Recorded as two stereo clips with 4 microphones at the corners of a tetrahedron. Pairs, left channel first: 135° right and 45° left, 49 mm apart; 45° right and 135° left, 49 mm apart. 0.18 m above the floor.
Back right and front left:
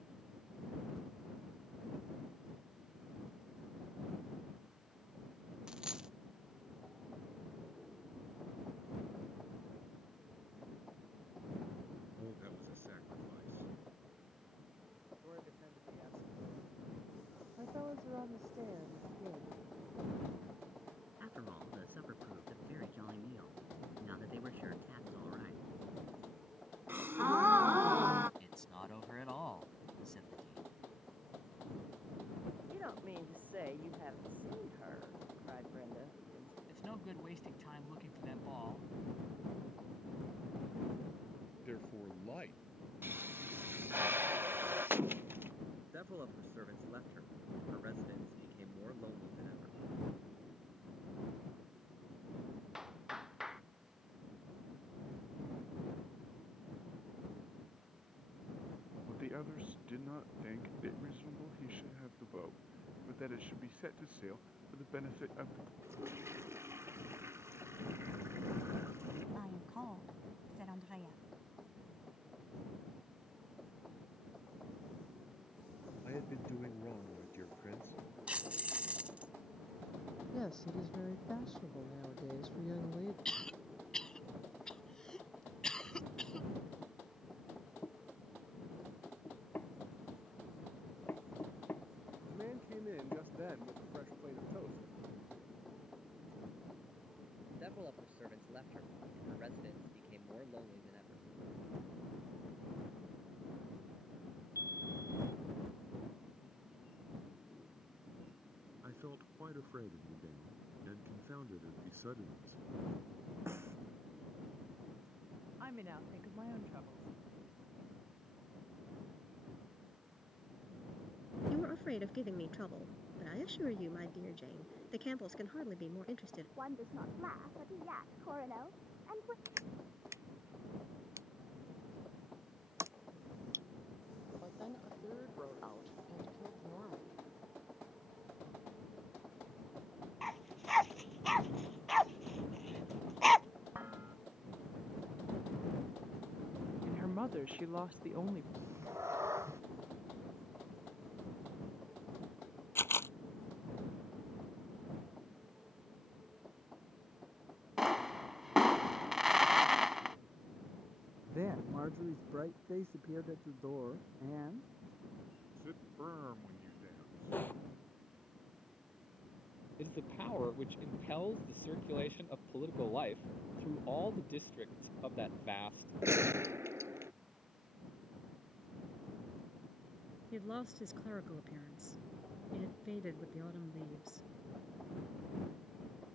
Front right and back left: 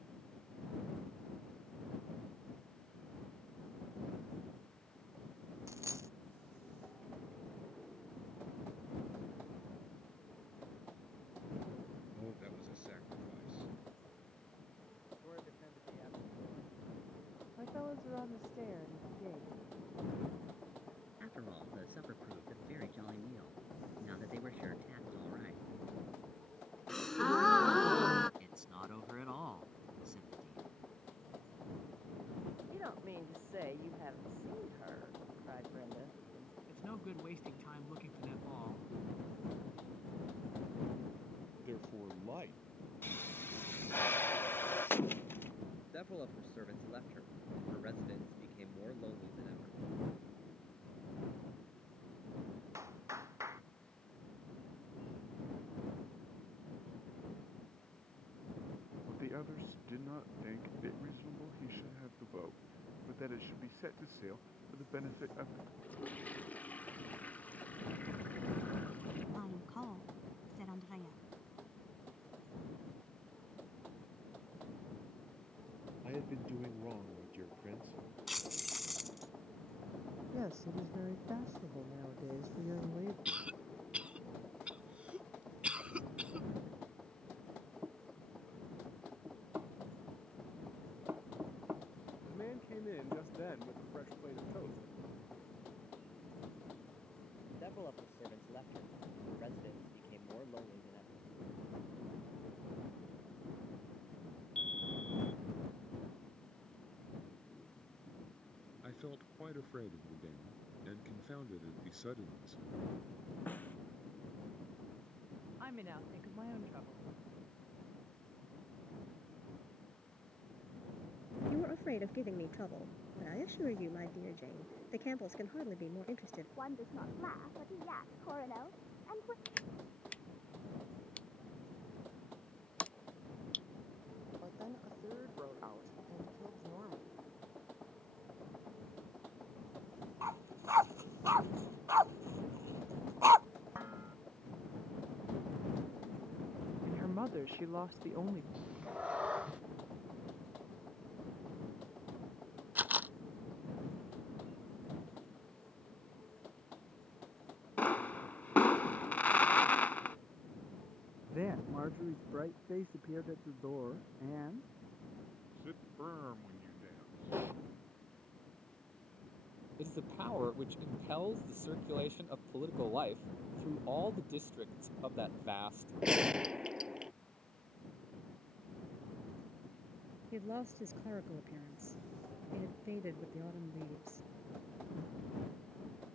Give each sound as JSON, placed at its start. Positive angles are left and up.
{"t": 5.7, "sound": "a dropped coin", "azimuth_deg": 120}
{"t": 12.2, "sound": "a man speaking", "azimuth_deg": 75}
{"t": 15.2, "sound": "a man speaking", "azimuth_deg": 15}
{"t": 17.6, "sound": "a woman speaking", "azimuth_deg": 50}
{"t": 21.2, "sound": "a man speaking", "azimuth_deg": 85}
{"t": 26.9, "sound": "a gasp", "azimuth_deg": 35}
{"t": 28.4, "sound": "a man speaking", "azimuth_deg": 170}
{"t": 32.7, "sound": "a woman speaking", "azimuth_deg": 100}
{"t": 36.7, "sound": "a man speaking", "azimuth_deg": -55}
{"t": 41.6, "sound": "a man speaking", "azimuth_deg": 160}
{"t": 43.0, "sound": "a pop", "azimuth_deg": 0}
{"t": 45.9, "sound": "a man speaking", "azimuth_deg": 15}
{"t": 52.8, "sound": "a clap", "azimuth_deg": 125}
{"t": 59.1, "sound": "a man speaking", "azimuth_deg": 110}
{"t": 65.8, "sound": "a toilet flushing", "azimuth_deg": 15}
{"t": 69.3, "sound": "a woman speaking", "azimuth_deg": 45}
{"t": 76.0, "sound": "a man speaking", "azimuth_deg": -170}
{"t": 78.3, "sound": "keys jangling", "azimuth_deg": 55}
{"t": 80.3, "sound": "a woman speaking", "azimuth_deg": 145}
{"t": 83.2, "sound": "a cough", "azimuth_deg": 165}
{"t": 87.8, "sound": "knocking", "azimuth_deg": 175}
{"t": 92.3, "sound": "a man speaking", "azimuth_deg": -5}
{"t": 97.6, "sound": "a man speaking", "azimuth_deg": -15}
{"t": 104.5, "sound": "a chime", "azimuth_deg": 25}
{"t": 108.8, "sound": "a man speaking", "azimuth_deg": 60}
{"t": 113.5, "sound": "a snare drum", "azimuth_deg": 10}
{"t": 115.6, "sound": "a woman speaking", "azimuth_deg": 90}
{"t": 121.5, "sound": "a woman speaking", "azimuth_deg": -55}
{"t": 126.6, "sound": "a woman speaking", "azimuth_deg": -10}
{"t": 129.4, "sound": "crushing", "azimuth_deg": 20}
{"t": 134.4, "sound": "a woman speaking", "azimuth_deg": 135}
{"t": 140.2, "sound": "a dog barking", "azimuth_deg": 135}
{"t": 143.7, "sound": "dishes clattering", "azimuth_deg": 95}
{"t": 146.8, "sound": "a woman speaking", "azimuth_deg": 110}
{"t": 148.5, "sound": "a cat meowing", "azimuth_deg": 70}
{"t": 152.8, "sound": "a camera shutter", "azimuth_deg": -170}
{"t": 157.8, "sound": "a pop", "azimuth_deg": -35}
{"t": 161.3, "sound": "a man speaking", "azimuth_deg": 85}
{"t": 165.6, "sound": "a man speaking", "azimuth_deg": 85}
{"t": 167.3, "sound": "typing on a keyboard", "azimuth_deg": 170}
{"t": 169.8, "sound": "a man speaking", "azimuth_deg": 175}
{"t": 176.0, "sound": "a gunshot", "azimuth_deg": 65}
{"t": 180.3, "sound": "a woman speaking", "azimuth_deg": 125}